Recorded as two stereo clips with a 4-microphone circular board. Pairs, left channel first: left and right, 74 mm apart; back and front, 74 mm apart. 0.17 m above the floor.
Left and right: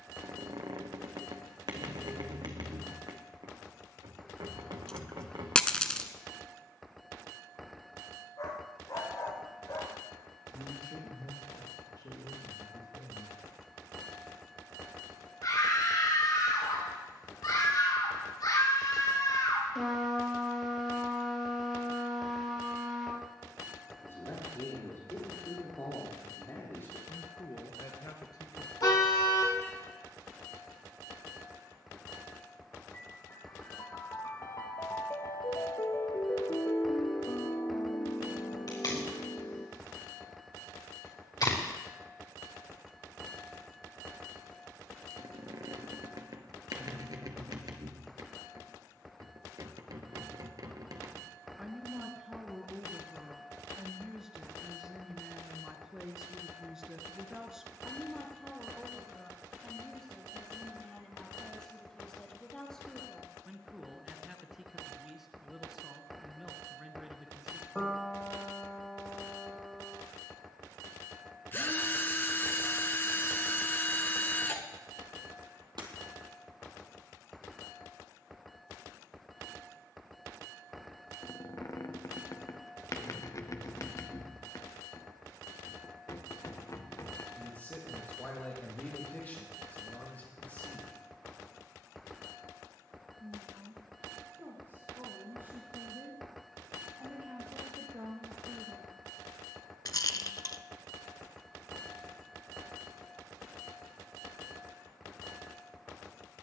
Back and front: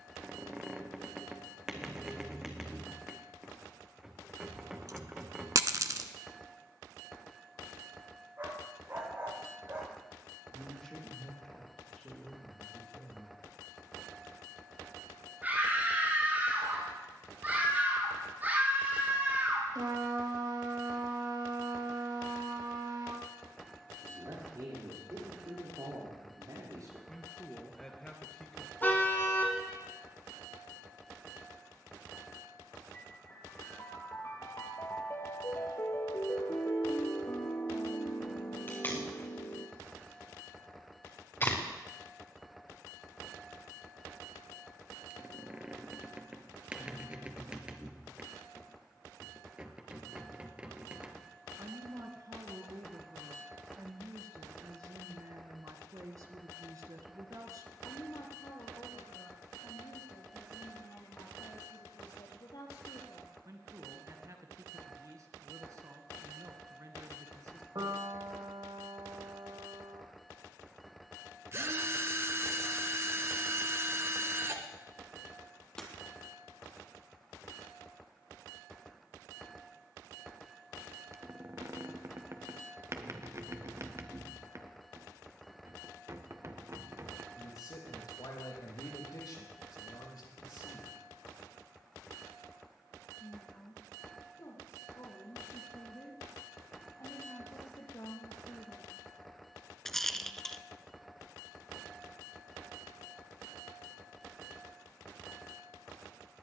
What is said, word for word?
Left hand was hitting through the phone. That is pretty cool. That happened to you. When cool, add half a teacup of yeast, a little salt, and milk to render it of a consistency. You would sit in the twilight and read a dictionary as long as you could see. Meantime, Dot's home, she pleaded, and the handle of the gun hurt her.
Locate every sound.
0.1 s a squeak: 80° right, 2.5 m
4.5 s a dropped coin: 15° left, 0.9 m
8.4 s a dog barking: 55° left, 9 m
10.5 s a man speaking: 95° left, 5.5 m
15.4 s a scream: 65° left, 6.5 m
19.8 s a trumpet: straight ahead, 4 m
24.0 s a man speaking: 35° left, 7.5 m
27.1 s a man speaking: 100° left, 3 m
28.8 s a car horn: 115° left, 3.5 m
32.9 s a piano: 130° left, 1.8 m
38.7 s tape being pulled: 120° left, 4 m
45.1 s a squeak: 75° right, 1.8 m
51.6 s a woman speaking: 10° right, 2.5 m
57.8 s a woman speaking: 170° left, 5 m
63.5 s a man speaking: 10° right, 2 m
67.8 s a piano: 5° left, 4 m
71.5 s a drill: 40° left, 1.4 m
75.8 s breaking glass: 100° right, 2.5 m
81.1 s a squeak: 50° left, 1.9 m
87.3 s a man speaking: 155° left, 5 m
93.2 s a woman speaking: 145° right, 5 m
99.8 s a rattle: 95° left, 0.7 m